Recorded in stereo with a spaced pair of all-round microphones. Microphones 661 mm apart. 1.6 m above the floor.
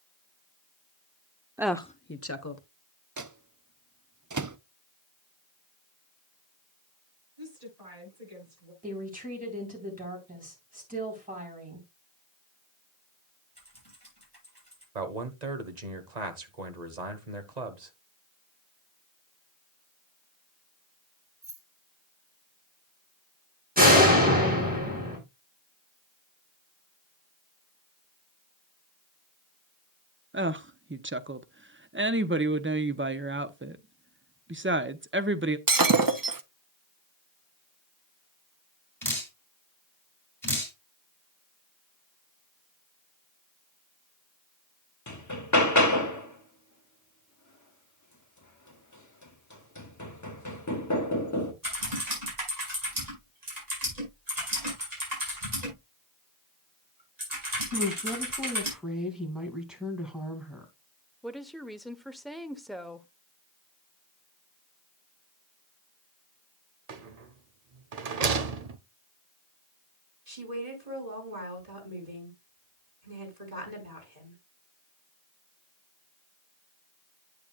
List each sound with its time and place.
1.6 s a woman speaking: 5° right (ahead or behind), 0.6 m; by 2.6 s 25° left (ahead or behind), 1.3 m
3.2 s a microwave: 30° right (ahead or behind), 0.5 m
7.4 s a woman speaking: 65° right (ahead or behind), 8 m
8.8 s a woman speaking: 10° right (ahead or behind), 4 m
13.6 s typing on a keyboard: 35° right (ahead or behind), 7 m
14.9 s a man speaking: 85° right, 1.5 m
21.4 s keys jangling: 65° right (ahead or behind), 4 m
23.8 s a door slam: 15° right (ahead or behind), 4 m
30.3 s a woman speaking: 20° right (ahead or behind), 0.7 m
35.7 s breaking glass: 30° right (ahead or behind), 0.7 m
39.0 s dripping: 5° left (ahead or behind), 4 m
45.1 s hammering: 25° left (ahead or behind), 1.3 m
51.6 s typing on a keyboard: 75° right (ahead or behind), 5.5 m
57.7 s a woman speaking: centre (ahead or behind), 2.5 m
61.2 s a woman speaking: centre (ahead or behind), 0.9 m
66.9 s a rattle: 70° right (ahead or behind), 0.8 m
70.3 s a woman speaking: 70° right (ahead or behind), 5.5 m